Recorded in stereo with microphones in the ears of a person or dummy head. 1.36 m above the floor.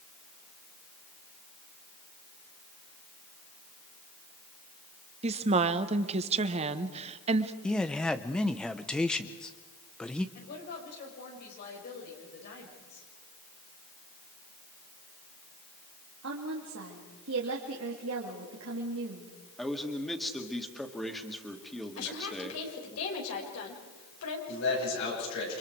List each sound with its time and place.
5.2 s a woman speaking: 30° right (ahead or behind), 1.2 m
7.6 s a man speaking: centre (ahead or behind), 1.0 m
10.3 s a woman speaking: 50° left (ahead or behind), 5.5 m
16.2 s a woman speaking: 80° right, 2.5 m
19.6 s a man speaking: 5° left (ahead or behind), 2 m
22.0 s a woman speaking: 85° left, 5.5 m
24.5 s a man speaking: 65° left (ahead or behind), 10 m